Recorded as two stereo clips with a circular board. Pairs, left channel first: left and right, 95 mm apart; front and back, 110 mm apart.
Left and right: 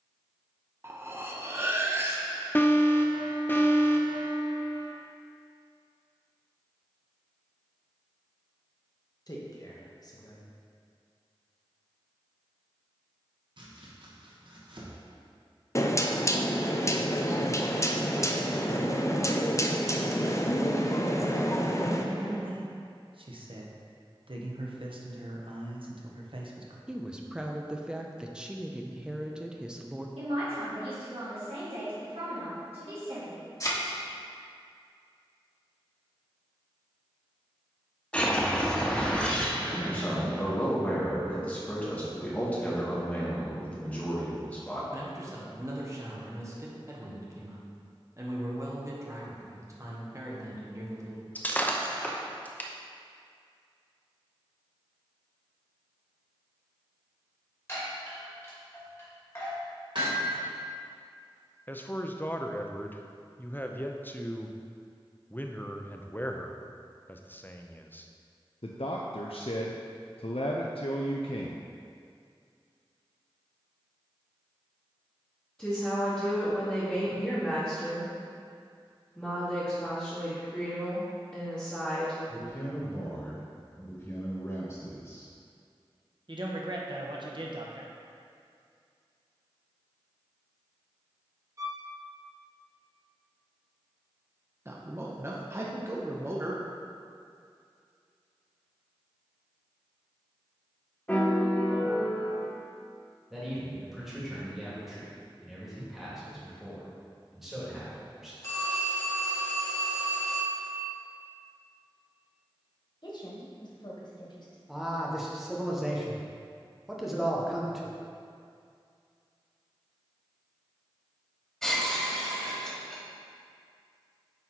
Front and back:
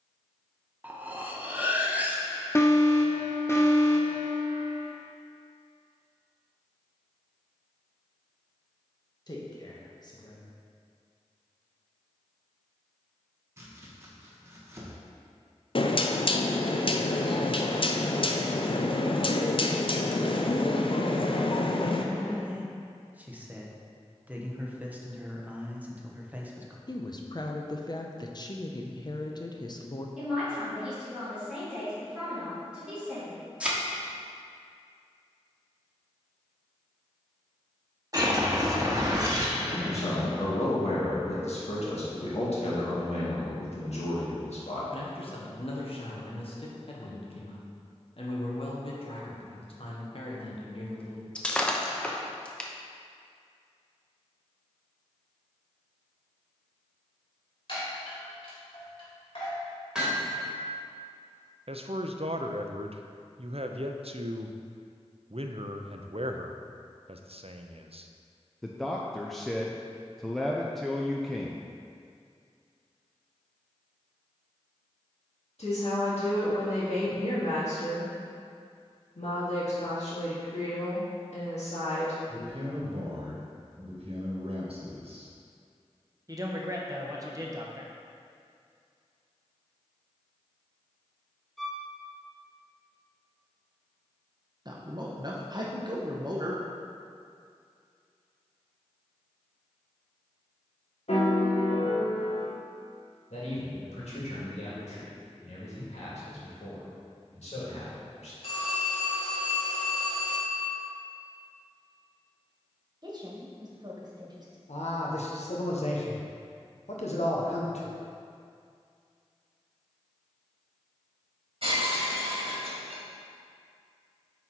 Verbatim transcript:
Take care. See you then. "I like that," she said, digging her fist into her eyes until her face was He was proud of the fact that she had inherited his lord. In my time, I used to go on the same day to the promenade to be safe. Damn, son, are well aware that this protest will be altogether unmanageable with the majority in this body. But after supper, another shower and a stiff headwind came up, and we were well detracted by the time that Mary landed near the little As for his daughter, Edward, you have yet to win her and wear her, as the saying is. The doctor said to let it till you came. 'Tis how I do it when they bain't here, master, mildly expostulated Greedo, in an aside. The piano bard of the piano Rhapsodist. You don't regret, though, what you did, Doctor. Not remote enough. I could go remoter. That evening, the prince returned to the apple tree, and everything passed as before. And so it happened. Kitchen with focused interest. Ah, this civilization. What does it all come to?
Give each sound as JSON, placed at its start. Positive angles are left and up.
{"t": 0.8, "sound": "cutlery clinking", "azimuth_deg": -120, "distance_m": 0.7}
{"t": 2.5, "sound": "an alarm", "azimuth_deg": 40, "distance_m": 0.8}
{"t": 9.3, "sound": "a man speaking", "azimuth_deg": 45, "distance_m": 1.2}
{"t": 13.6, "sound": "chopping", "azimuth_deg": -115, "distance_m": 1.2}
{"t": 15.8, "sound": "knocking", "azimuth_deg": 35, "distance_m": 0.6}
{"t": 22.1, "sound": "a man speaking", "azimuth_deg": -105, "distance_m": 1.0}
{"t": 26.9, "sound": "a woman speaking", "azimuth_deg": -15, "distance_m": 0.7}
{"t": 30.2, "sound": "a man speaking", "azimuth_deg": -100, "distance_m": 2.5}
{"t": 33.6, "sound": "a thud", "azimuth_deg": 105, "distance_m": 1.3}
{"t": 38.1, "sound": "a whoosh", "azimuth_deg": 160, "distance_m": 1.2}
{"t": 39.6, "sound": "a man speaking", "azimuth_deg": 15, "distance_m": 2.0}
{"t": 44.9, "sound": "a man speaking", "azimuth_deg": -35, "distance_m": 1.5}
{"t": 51.4, "sound": "breaking glass", "azimuth_deg": 60, "distance_m": 0.7}
{"t": 57.7, "sound": "a chime", "azimuth_deg": 30, "distance_m": 3.0}
{"t": 60.0, "sound": "hammering", "azimuth_deg": -100, "distance_m": 2.5}
{"t": 61.7, "sound": "a man speaking", "azimuth_deg": 160, "distance_m": 0.5}
{"t": 68.6, "sound": "a man speaking", "azimuth_deg": 90, "distance_m": 0.5}
{"t": 75.6, "sound": "a woman speaking", "azimuth_deg": 10, "distance_m": 2.5}
{"t": 82.3, "sound": "a man speaking", "azimuth_deg": 150, "distance_m": 1.3}
{"t": 86.3, "sound": "a man speaking", "azimuth_deg": -125, "distance_m": 1.1}
{"t": 91.6, "sound": "a violin", "azimuth_deg": -85, "distance_m": 1.0}
{"t": 94.7, "sound": "a man speaking", "azimuth_deg": -145, "distance_m": 0.8}
{"t": 101.1, "sound": "a piano", "azimuth_deg": 15, "distance_m": 1.6}
{"t": 103.3, "sound": "a man speaking", "azimuth_deg": -5, "distance_m": 2.5}
{"t": 108.4, "sound": "a phone ringing", "azimuth_deg": 30, "distance_m": 2.0}
{"t": 113.0, "sound": "a woman speaking", "azimuth_deg": 130, "distance_m": 1.5}
{"t": 114.7, "sound": "a man speaking", "azimuth_deg": -5, "distance_m": 1.3}
{"t": 121.6, "sound": "breaking glass", "azimuth_deg": 175, "distance_m": 1.5}